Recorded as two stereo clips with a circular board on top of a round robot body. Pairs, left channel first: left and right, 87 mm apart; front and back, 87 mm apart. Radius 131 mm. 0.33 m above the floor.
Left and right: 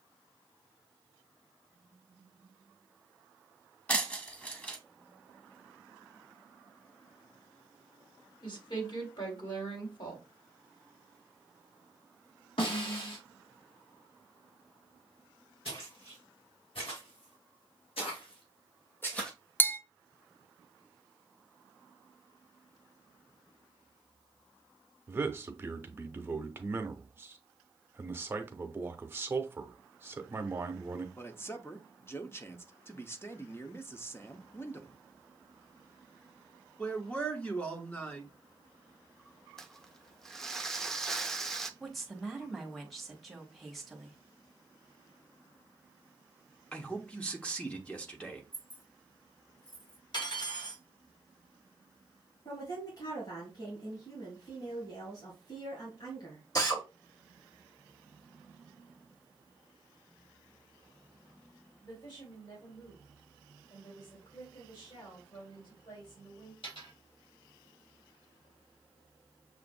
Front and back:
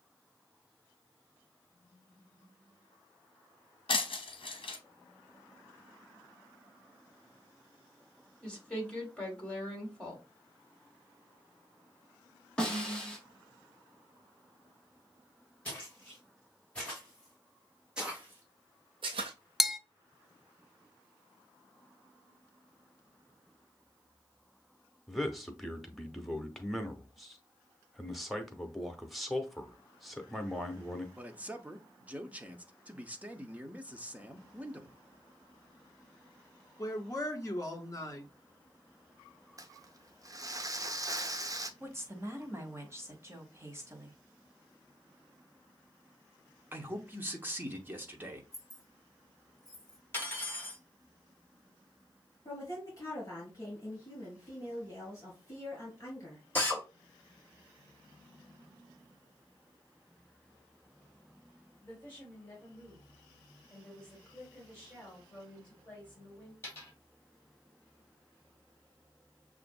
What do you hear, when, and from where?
3.9 s breaking glass: 15° left, 0.9 m
8.4 s a woman speaking: 75° left, 3 m
12.6 s a snare drum: 80° left, 1.8 m
15.7 s footsteps: 70° left, 4 m; by 19.3 s 175° left, 1.1 m
19.6 s a bell: 100° left, 0.6 m
25.1 s a man speaking: 90° right, 1.1 m
31.2 s a man speaking: 125° left, 1.0 m
36.8 s a man speaking: 25° left, 1.6 m
39.6 s crumpling: 175° left, 0.8 m
41.8 s a woman speaking: straight behind, 1.5 m
46.7 s a man speaking: 150° left, 1.0 m
48.5 s keys jangling: 85° left, 3 m
50.1 s cutlery clinking: 65° left, 1.5 m
52.5 s a woman speaking: 50° left, 3 m
56.5 s a drill: 60° left, 2 m
61.8 s a woman speaking: 75° left, 3 m
66.6 s a dropped coin: 65° left, 3.5 m